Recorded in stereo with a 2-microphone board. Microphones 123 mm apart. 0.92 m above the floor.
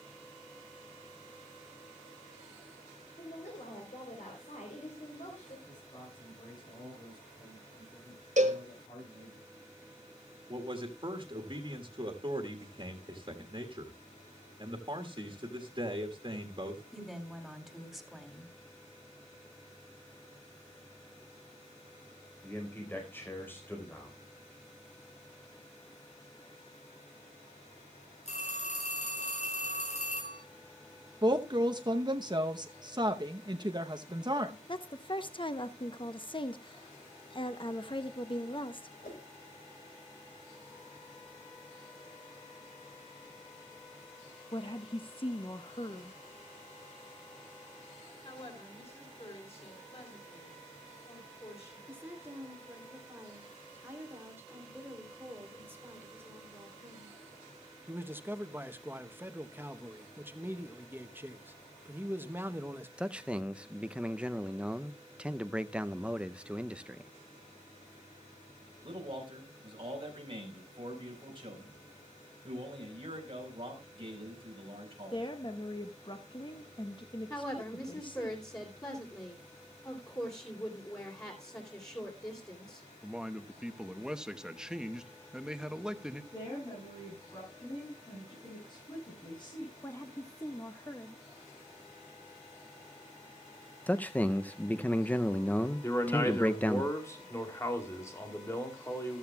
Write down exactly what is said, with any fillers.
In the little I have gathered outside, it has been most of his thoughts embraced all those hard labor. What was at first obedience to authority became a second nature, and the Parsis to this day abstain both. He then went on to explain. The empty deck chair stood down. Both girls flung themselves, sobbing, into their husband's arms. That's the first time I've been called a saint, and I'm afraid it will be the last. What had he seen or heard? However, Missus Bird said pleasantly, of course she... He sat down in front of the fire, tired out and bitterly cold in spite of his own well-being. He was discovered by a squad of federal cavalry, which immediately gave chase. But he was mounted on his... Such things, becoming generally known, tend to break down the motives to industry. Little Walter was all that remained of four beautiful children, who only a year ago romped gaily through the large hall. Their memory abruptly and inexplicably... However, Missus Bird said pleasantly, of course she wouldn't wear hats such a short distance. The mind of the people in Wessex had changed, and they had elected him. Their memory abruptly and inexplicably ceased. What had he seen or heard? Such things, becoming generally known, there are tend to break down... There are neither wharves nor houses on the melancholy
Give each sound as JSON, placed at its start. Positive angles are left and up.
{"t": 3.2, "sound": "a woman speaking", "side_deg": 75, "distance_m": 3.5}
{"t": 5.7, "sound": "a man speaking", "side_deg": 35, "distance_m": 10.0}
{"t": 8.4, "sound": "a cowbell", "side_deg": -70, "distance_m": 1.5}
{"t": 10.5, "sound": "a man speaking", "side_deg": -40, "distance_m": 1.6}
{"t": 16.9, "sound": "a woman speaking", "side_deg": 0, "distance_m": 2.0}
{"t": 22.4, "sound": "a man speaking", "side_deg": 15, "distance_m": 4.0}
{"t": 28.2, "sound": "a phone ringing", "side_deg": 60, "distance_m": 8.0}
{"t": 31.2, "sound": "a woman speaking", "side_deg": -35, "distance_m": 0.8}
{"t": 34.7, "sound": "a woman speaking", "side_deg": 40, "distance_m": 0.8}
{"t": 39.0, "sound": "a whoosh", "side_deg": 75, "distance_m": 2.5}
{"t": 44.5, "sound": "a woman speaking", "side_deg": 45, "distance_m": 0.9}
{"t": 48.2, "sound": "a woman speaking", "side_deg": 50, "distance_m": 7.0}
{"t": 51.9, "sound": "a woman speaking", "side_deg": -15, "distance_m": 3.0}
{"t": 57.9, "sound": "a man speaking", "side_deg": -15, "distance_m": 0.9}
{"t": 63.0, "sound": "a man speaking", "side_deg": -10, "distance_m": 0.6}
{"t": 68.8, "sound": "a man speaking", "side_deg": -40, "distance_m": 4.5}
{"t": 75.1, "sound": "a woman speaking", "side_deg": 40, "distance_m": 1.0}
{"t": 77.3, "sound": "a woman speaking", "side_deg": 30, "distance_m": 3.0}
{"t": 83.0, "sound": "a man speaking", "side_deg": -5, "distance_m": 1.0}
{"t": 86.3, "sound": "a woman speaking", "side_deg": 35, "distance_m": 8.5}
{"t": 89.8, "sound": "a woman speaking", "side_deg": 20, "distance_m": 0.9}
{"t": 93.9, "sound": "a man speaking", "side_deg": 15, "distance_m": 0.5}
{"t": 95.8, "sound": "a man speaking", "side_deg": 20, "distance_m": 2.5}